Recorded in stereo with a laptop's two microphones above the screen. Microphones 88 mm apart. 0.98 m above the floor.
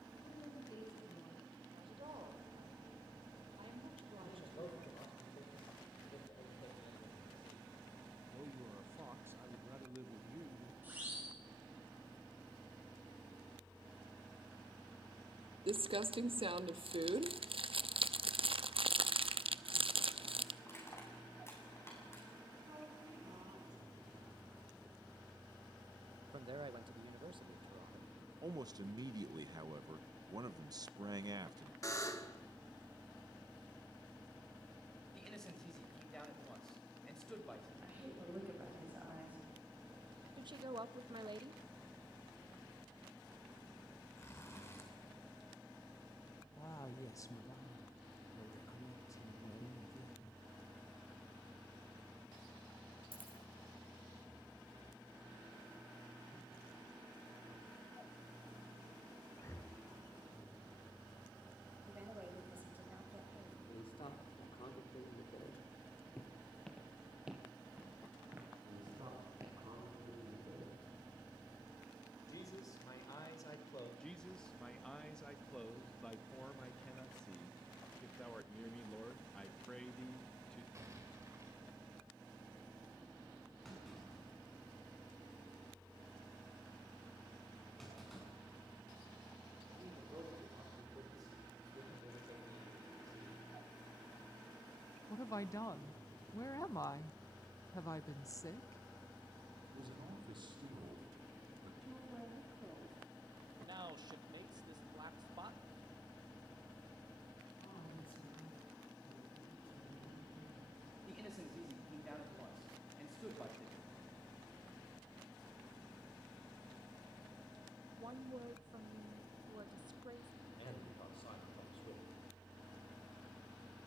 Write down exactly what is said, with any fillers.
Though you are a fox, I would rather live with you. Disgusting sound of food. From there I went to the University of Toronto. Almost immediately, however, one of them sprang aft. The innocent Tizzy came down at once and stood by him. I hate the look about his eyes. Did she go up with my lady? Ah, yes, madame. He ran away because he did not get paid. He stopped contemplating the bed. He stopped contemplating the bed. Jesus, my eyes I close. Jesus, my eyes I close. Thy form I cannot see. If thou art near me, Lord, I pray thee to... What have I done? Where am I? Have I been sick? Was an office still? Now, shipmates, this black spot. The innocent Zizi came down at once and stood by him. One word from you, you are disgraced. And without sign of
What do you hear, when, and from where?
0.2 s a woman speaking: 45° left (ahead or behind), 8.5 m
1.7 s a woman speaking: 75° right (ahead or behind), 4.5 m
4.2 s a man speaking: 70° left (ahead or behind), 4 m
8.3 s a man speaking: 25° right (ahead or behind), 0.9 m
10.8 s a siren: 20° right (ahead or behind), 7.5 m
15.7 s crumpling: 85° right, 0.8 m
20.6 s crushing: 30° left (ahead or behind), 8.5 m
22.6 s a woman speaking: 50° right (ahead or behind), 8.5 m
26.3 s a man speaking: 70° right (ahead or behind), 0.5 m
28.4 s a man speaking: 50° right (ahead or behind), 0.6 m
31.8 s a buzzer: 35° left (ahead or behind), 1.4 m
35.1 s a man speaking: 5° left (ahead or behind), 4.5 m
37.8 s a woman speaking: 20° right (ahead or behind), 5.5 m
40.4 s a woman speaking: 60° right (ahead or behind), 1.3 m
44.1 s a zipper: 30° left (ahead or behind), 3 m
46.6 s a woman speaking: 40° left (ahead or behind), 1.3 m
53.1 s a dropped coin: 75° right (ahead or behind), 5 m
59.4 s breathing: 30° left (ahead or behind), 3.5 m
61.9 s a woman speaking: 20° right (ahead or behind), 6 m
63.7 s a man speaking: 75° left (ahead or behind), 2.5 m
66.2 s footsteps: 20° left (ahead or behind), 1.6 m; by 69.6 s 35° right (ahead or behind), 3.5 m
68.6 s a man speaking: 55° right (ahead or behind), 9 m
72.3 s a man speaking: 40° left (ahead or behind), 3 m
74.0 s a man speaking: 10° left (ahead or behind), 1.2 m
80.8 s an explosion: 35° right (ahead or behind), 2.5 m
83.7 s a clunk: centre (ahead or behind), 8.5 m
89.7 s a man speaking: 45° right (ahead or behind), 4 m
95.1 s a woman speaking: 35° left (ahead or behind), 0.6 m
99.7 s a man speaking: 60° right (ahead or behind), 3 m
101.8 s a woman speaking: centre (ahead or behind), 2.5 m
103.6 s a man speaking: 50° right (ahead or behind), 1.8 m
107.6 s a woman speaking: 75° left (ahead or behind), 7.5 m
111.1 s a man speaking: centre (ahead or behind), 2.5 m
118.0 s a woman speaking: 55° right (ahead or behind), 1.2 m
120.6 s a man speaking: 85° left, 4.5 m